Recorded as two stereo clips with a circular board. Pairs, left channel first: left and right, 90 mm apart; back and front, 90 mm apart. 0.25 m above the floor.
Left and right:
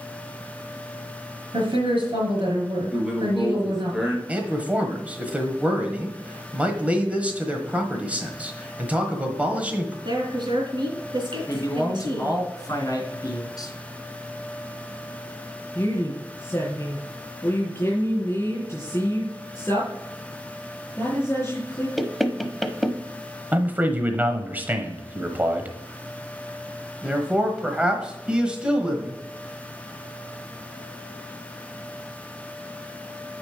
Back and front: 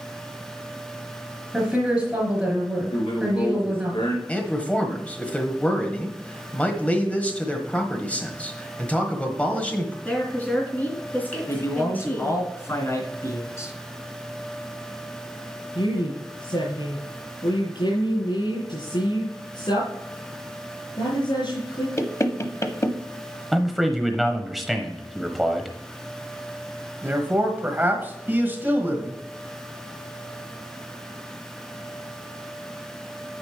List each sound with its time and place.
1.5 s a woman speaking: 80° right, 4 m
2.9 s a man speaking: straight behind, 3 m
4.3 s a man speaking: 135° right, 1.4 m
10.1 s a woman speaking: 110° right, 3.5 m
11.5 s a man speaking: 130° left, 2.5 m
15.8 s a woman speaking: 145° left, 4.5 m
22.0 s knocking: straight behind, 0.8 m
23.5 s a man speaking: 90° right, 0.9 m
27.0 s a man speaking: 30° right, 1.4 m